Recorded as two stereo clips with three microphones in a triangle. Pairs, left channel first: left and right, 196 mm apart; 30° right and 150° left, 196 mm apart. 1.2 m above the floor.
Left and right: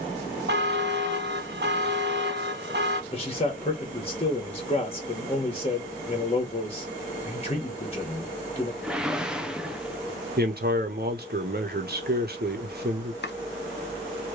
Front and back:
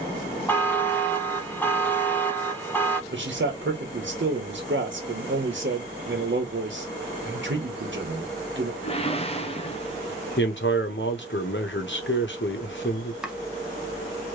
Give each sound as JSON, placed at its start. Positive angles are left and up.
{"t": 0.5, "sound": "a buzzer", "azimuth_deg": -110, "distance_m": 0.9}
{"t": 3.1, "sound": "a man speaking", "azimuth_deg": 145, "distance_m": 1.4}
{"t": 8.8, "sound": "a whoosh", "azimuth_deg": -5, "distance_m": 0.6}
{"t": 10.4, "sound": "a man speaking", "azimuth_deg": -50, "distance_m": 1.0}
{"t": 13.2, "sound": "chopping", "azimuth_deg": 65, "distance_m": 0.7}